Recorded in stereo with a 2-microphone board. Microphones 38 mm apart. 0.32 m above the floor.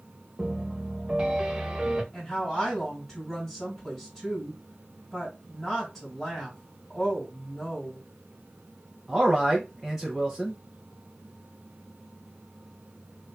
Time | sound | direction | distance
0.4 | a piano | 20° right (ahead or behind) | 0.7 m
2.1 | a woman speaking | 5° left (ahead or behind) | 3 m
9.1 | a man speaking | 15° right (ahead or behind) | 2 m